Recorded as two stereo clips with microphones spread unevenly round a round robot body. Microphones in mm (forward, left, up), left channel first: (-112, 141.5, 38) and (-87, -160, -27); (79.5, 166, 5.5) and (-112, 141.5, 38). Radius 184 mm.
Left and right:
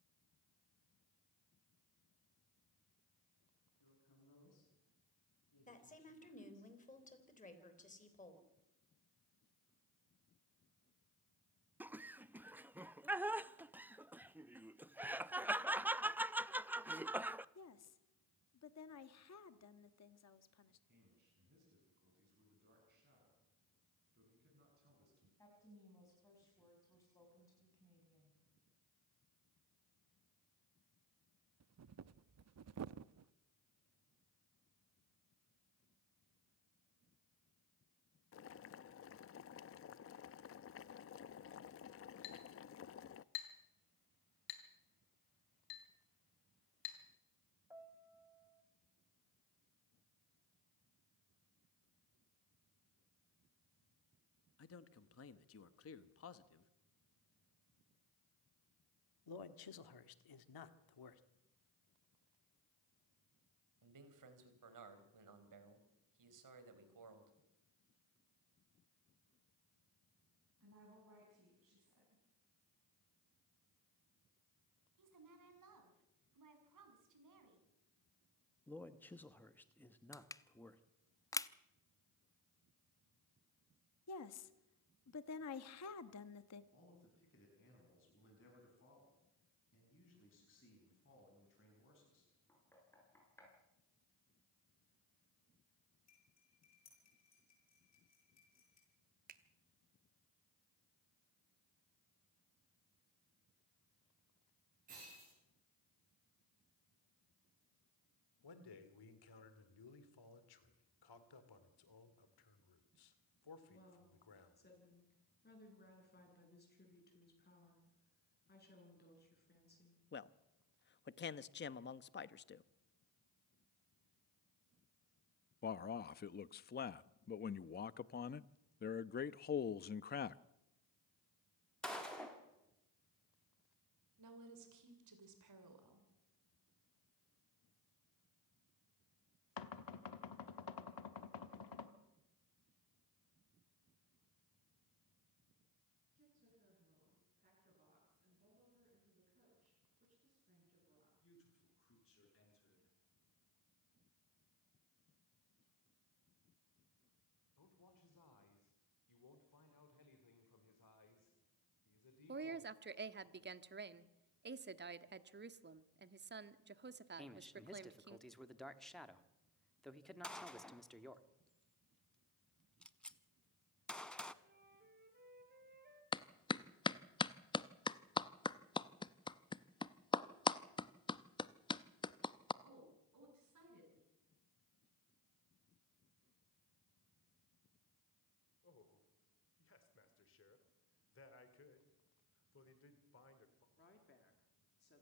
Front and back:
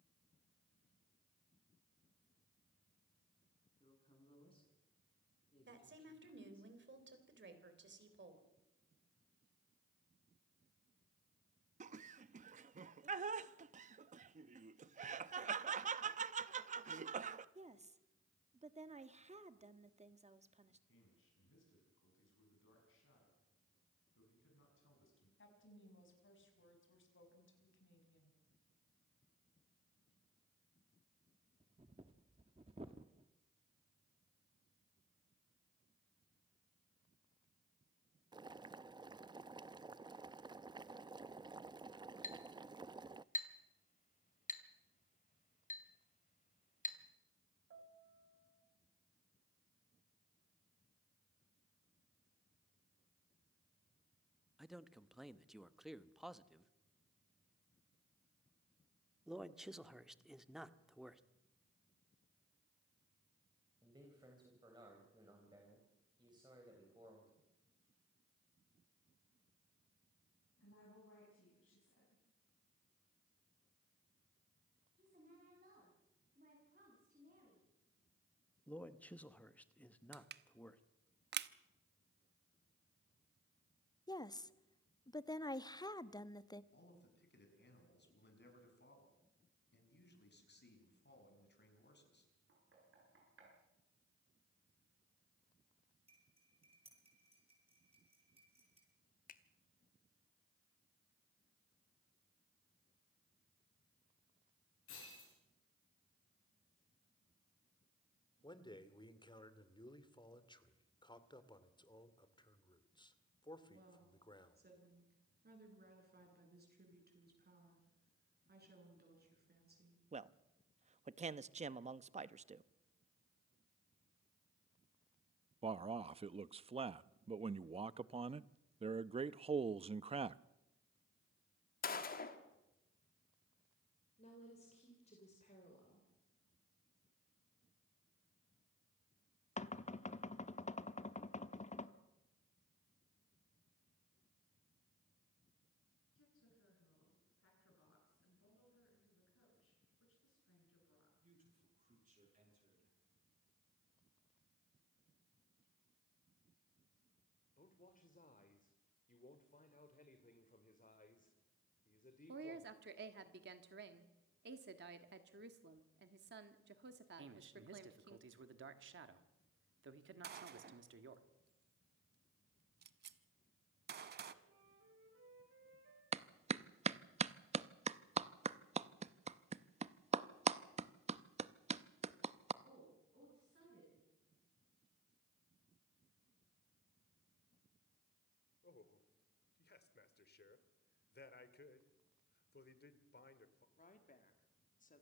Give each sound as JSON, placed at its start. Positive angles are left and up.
{"t": 3.8, "sound": "a woman speaking", "azimuth_deg": 70, "distance_m": 8.0}
{"t": 5.7, "sound": "a woman speaking", "azimuth_deg": 165, "distance_m": 4.0}
{"t": 11.8, "sound": "laughter", "azimuth_deg": -140, "distance_m": 0.6}
{"t": 17.6, "sound": "a woman speaking", "azimuth_deg": 130, "distance_m": 1.7}
{"t": 20.9, "sound": "a man speaking", "azimuth_deg": -25, "distance_m": 6.5}
{"t": 25.4, "sound": "a woman speaking", "azimuth_deg": 10, "distance_m": 5.5}
{"t": 31.6, "sound": "breathing", "azimuth_deg": -100, "distance_m": 0.6}
{"t": 38.3, "sound": "boiling", "azimuth_deg": 120, "distance_m": 0.5}
{"t": 42.2, "sound": "a clink", "azimuth_deg": 55, "distance_m": 2.5}
{"t": 47.7, "sound": "a piano", "azimuth_deg": -170, "distance_m": 2.5}
{"t": 54.6, "sound": "a man speaking", "azimuth_deg": 80, "distance_m": 1.1}
{"t": 59.3, "sound": "a man speaking", "azimuth_deg": 95, "distance_m": 1.4}
{"t": 63.8, "sound": "a man speaking", "azimuth_deg": -95, "distance_m": 3.5}
{"t": 70.6, "sound": "a woman speaking", "azimuth_deg": -30, "distance_m": 5.0}
{"t": 75.0, "sound": "a woman speaking", "azimuth_deg": -105, "distance_m": 5.0}
{"t": 78.7, "sound": "a man speaking", "azimuth_deg": -15, "distance_m": 0.9}
{"t": 80.1, "sound": "crushing", "azimuth_deg": -175, "distance_m": 0.8}
{"t": 84.1, "sound": "a woman speaking", "azimuth_deg": 60, "distance_m": 1.0}
{"t": 86.7, "sound": "a man speaking", "azimuth_deg": 35, "distance_m": 6.0}
{"t": 92.5, "sound": "knocking", "azimuth_deg": 175, "distance_m": 7.0}
{"t": 96.1, "sound": "cutlery clinking", "azimuth_deg": 130, "distance_m": 8.5}
{"t": 99.3, "sound": "a finger snap", "azimuth_deg": -30, "distance_m": 0.6}
{"t": 104.9, "sound": "breaking glass", "azimuth_deg": -15, "distance_m": 9.5}
{"t": 108.4, "sound": "a man speaking", "azimuth_deg": 70, "distance_m": 2.5}
{"t": 113.7, "sound": "a woman speaking", "azimuth_deg": 155, "distance_m": 9.5}
{"t": 120.1, "sound": "a man speaking", "azimuth_deg": 145, "distance_m": 0.7}
{"t": 125.6, "sound": "a man speaking", "azimuth_deg": 145, "distance_m": 0.5}
{"t": 131.8, "sound": "a gunshot", "azimuth_deg": 0, "distance_m": 1.6}
{"t": 134.2, "sound": "a woman speaking", "azimuth_deg": -55, "distance_m": 2.5}
{"t": 139.6, "sound": "knocking", "azimuth_deg": 55, "distance_m": 1.1}
{"t": 146.2, "sound": "a woman speaking", "azimuth_deg": -15, "distance_m": 9.0}
{"t": 151.2, "sound": "a man speaking", "azimuth_deg": 140, "distance_m": 8.5}
{"t": 157.6, "sound": "a man speaking", "azimuth_deg": 50, "distance_m": 2.0}
{"t": 162.3, "sound": "a woman speaking", "azimuth_deg": -130, "distance_m": 1.2}
{"t": 167.2, "sound": "a man speaking", "azimuth_deg": -170, "distance_m": 1.7}
{"t": 170.2, "sound": "a gunshot", "azimuth_deg": 175, "distance_m": 1.0}
{"t": 174.4, "sound": "a flute", "azimuth_deg": -145, "distance_m": 3.5}
{"t": 176.1, "sound": "a clap", "azimuth_deg": 180, "distance_m": 0.6}
{"t": 182.6, "sound": "a woman speaking", "azimuth_deg": -110, "distance_m": 8.0}
{"t": 188.6, "sound": "a man speaking", "azimuth_deg": 35, "distance_m": 2.0}
{"t": 193.8, "sound": "a woman speaking", "azimuth_deg": 30, "distance_m": 1.9}